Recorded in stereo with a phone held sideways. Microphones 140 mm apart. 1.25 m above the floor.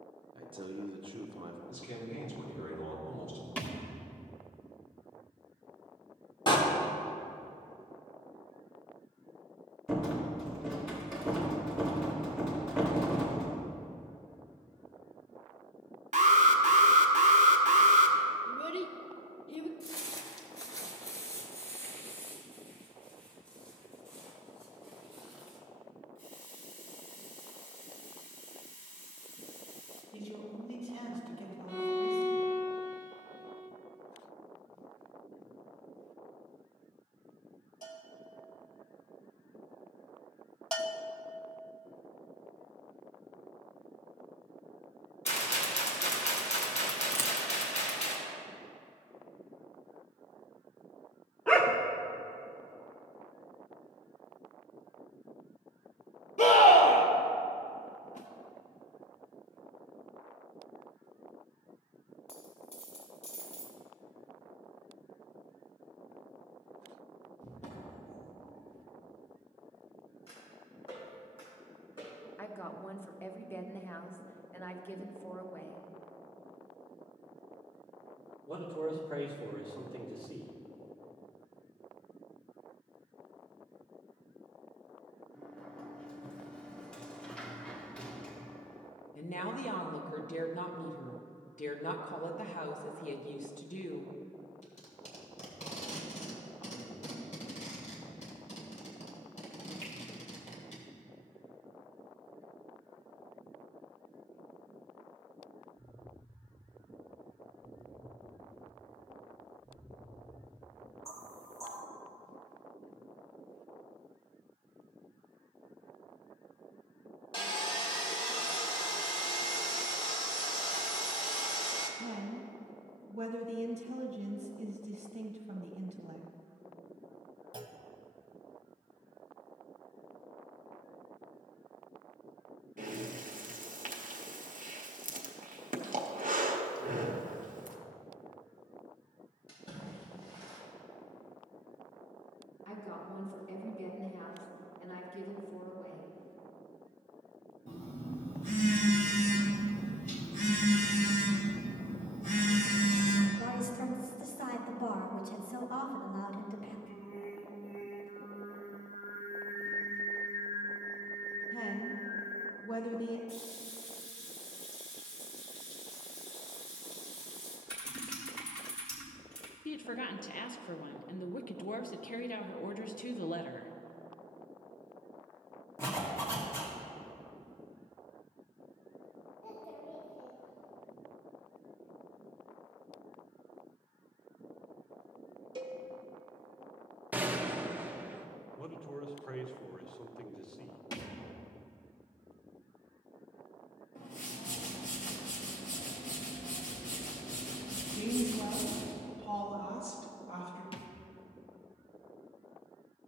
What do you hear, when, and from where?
0.3 s a man speaking: 40° right (ahead or behind), 0.7 m
1.7 s a man speaking: 75° left (ahead or behind), 3.5 m
3.6 s a thud: 10° left (ahead or behind), 1.0 m
6.5 s a door slam: 35° left (ahead or behind), 1.2 m
9.9 s a rattle: centre (ahead or behind), 2.5 m
16.1 s an alarm: 60° right (ahead or behind), 0.7 m
18.5 s a child speaking: 45° left (ahead or behind), 0.7 m
19.8 s footsteps: 25° left (ahead or behind), 1.4 m; by 25.6 s centre (ahead or behind), 3 m
26.1 s a running tap: 65° left (ahead or behind), 1.8 m
30.1 s a man speaking: 55° left (ahead or behind), 2 m
31.7 s a violin: 10° right (ahead or behind), 0.8 m
37.8 s a bell: 75° left (ahead or behind), 1.7 m
40.7 s a bell: 5° left (ahead or behind), 0.6 m
45.2 s a rattle: 55° left (ahead or behind), 2 m
47.1 s a camera shutter: 20° left (ahead or behind), 0.9 m
51.5 s a dog barking: 10° left (ahead or behind), 0.7 m
56.4 s a scream: 60° left (ahead or behind), 1.1 m
58.1 s a splash: 60° left (ahead or behind), 1.0 m
62.3 s a dropped coin: 50° left (ahead or behind), 2 m
67.4 s footsteps: 55° left (ahead or behind), 2 m; by 72.1 s 35° left (ahead or behind), 4 m
72.4 s a woman speaking: 15° left (ahead or behind), 0.7 m
78.5 s a man speaking: 40° left (ahead or behind), 2.5 m
85.3 s a sliding door: 5° left (ahead or behind), 0.7 m
89.2 s a woman speaking: 65° left (ahead or behind), 0.7 m
94.6 s tape being pulled: 55° left (ahead or behind), 1.7 m
99.8 s a finger snap: 10° left (ahead or behind), 2 m
105.8 s an explosion: 30° left (ahead or behind), 2.5 m
111.0 s knocking: 25° left (ahead or behind), 2 m
117.3 s sawing: 35° left (ahead or behind), 1.0 m
122.0 s a woman speaking: 55° right (ahead or behind), 1.2 m
127.5 s a clunk: 35° right (ahead or behind), 0.6 m
132.8 s breathing: 70° right (ahead or behind), 0.7 m
139.5 s a splash: 40° left (ahead or behind), 3 m
142.7 s a woman speaking: 50° left (ahead or behind), 2 m
147.7 s a phone buzzing: 70° left (ahead or behind), 2 m
153.4 s a woman speaking: 90° left, 1.1 m
156.9 s singing: 65° left (ahead or behind), 1.2 m
161.5 s a woman speaking: 30° left (ahead or behind), 0.6 m
163.3 s a running tap: 55° left (ahead or behind), 3.5 m
167.7 s typing on a keyboard: 5° left (ahead or behind), 1.9 m
169.7 s a woman speaking: 80° left, 0.5 m
175.8 s a zipper: 20° left (ahead or behind), 1.6 m
179.4 s a child speaking: 55° left (ahead or behind), 1.2 m
185.6 s a cowbell: 35° right (ahead or behind), 0.9 m
187.1 s a gunshot: 10° right (ahead or behind), 0.6 m
188.6 s a man speaking: 5° left (ahead or behind), 0.8 m
190.9 s a thud: 30° left (ahead or behind), 1.0 m
193.9 s a whoosh: 65° left (ahead or behind), 1.5 m
197.9 s a woman speaking: 50° left (ahead or behind), 2 m
200.7 s a thud: 40° left (ahead or behind), 0.6 m